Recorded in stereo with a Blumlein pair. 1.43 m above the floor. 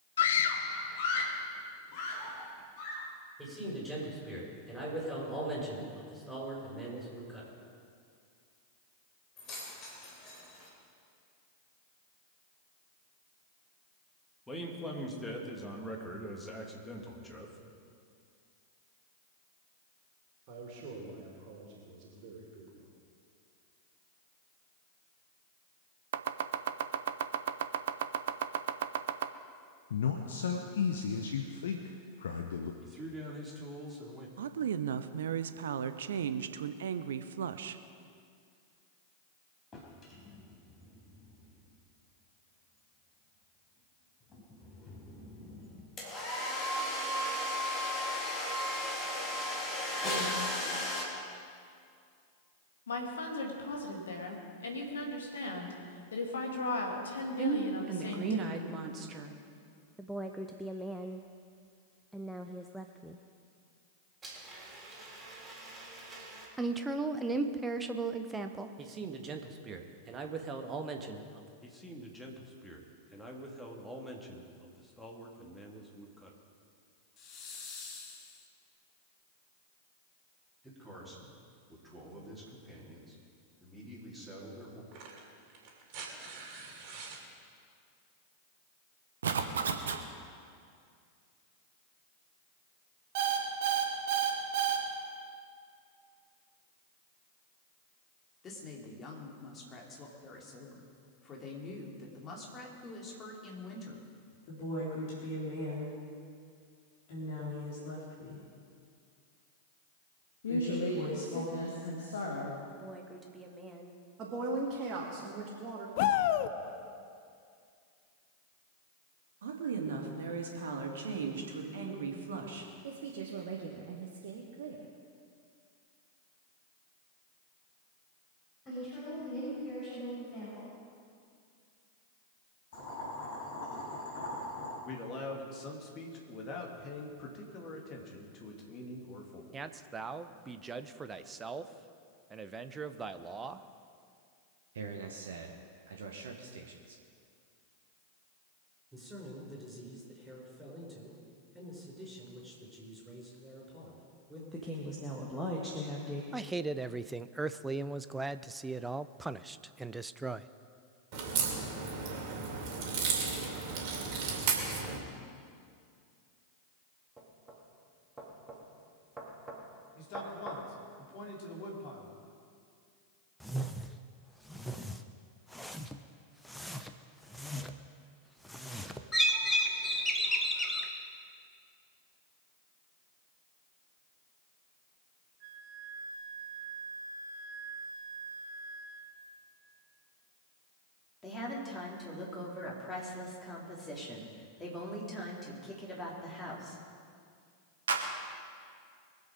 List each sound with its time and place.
0.2 s a scream: 65° left, 0.9 m; by 3.1 s 50° left, 5.5 m
3.4 s a man speaking: straight ahead, 6 m
9.4 s keys jangling: 30° left, 4 m
14.5 s a man speaking: 5° left, 2.5 m
20.5 s a man speaking: 45° right, 3 m
26.1 s chopping: 60° right, 0.5 m
29.9 s a man speaking: 65° left, 0.9 m
32.8 s a man speaking: 15° right, 4 m
34.4 s a woman speaking: 60° right, 0.7 m
39.7 s a drawer: 20° left, 3.5 m
46.0 s a hair dryer: 20° left, 3.5 m
50.0 s a snare drum: 25° left, 5.5 m
52.9 s a woman speaking: 70° left, 2.5 m
57.4 s a woman speaking: 30° right, 1.9 m
60.0 s a woman speaking: straight ahead, 0.7 m
64.2 s a blender: 15° right, 3.5 m
66.6 s a woman speaking: 10° right, 1.1 m
68.8 s a man speaking: 25° right, 1.5 m
71.6 s a man speaking: 5° left, 2.5 m
77.2 s a hiss: 35° left, 1.8 m
80.6 s a man speaking: straight ahead, 4 m
84.9 s tearing paper: 40° right, 3 m
89.2 s a zipper: 65° right, 1.0 m
93.2 s an alarm clock: 50° right, 1.9 m
98.4 s a woman speaking: 25° left, 3 m
104.5 s a woman speaking: 50° left, 4 m
110.4 s a woman speaking: 65° left, 1.9 m
112.7 s a woman speaking: 15° right, 2 m
114.2 s a woman speaking: 30° right, 2 m
116.0 s a shout: 50° left, 0.7 m
119.4 s a woman speaking: 65° right, 2.5 m
122.8 s a woman speaking: 55° right, 1.3 m
128.7 s a woman speaking: 25° left, 6.5 m
132.7 s boiling: 55° left, 7 m
134.8 s a man speaking: 30° left, 2.5 m
139.5 s a man speaking: 20° right, 0.9 m
144.8 s a man speaking: 65° right, 1.2 m
148.9 s a man speaking: 5° right, 6 m
154.5 s a woman speaking: 10° left, 1.8 m
156.3 s a man speaking: 10° right, 0.5 m
161.1 s a crack: 45° right, 2.5 m
167.2 s knocking: 5° right, 2.5 m
169.9 s a man speaking: 45° left, 3.5 m
173.4 s a whoosh: straight ahead, 0.8 m
179.1 s a bird: straight ahead, 1.4 m
185.4 s a flute: 35° right, 1.8 m
191.2 s a woman speaking: 15° left, 4 m
197.9 s a clap: 70° right, 1.5 m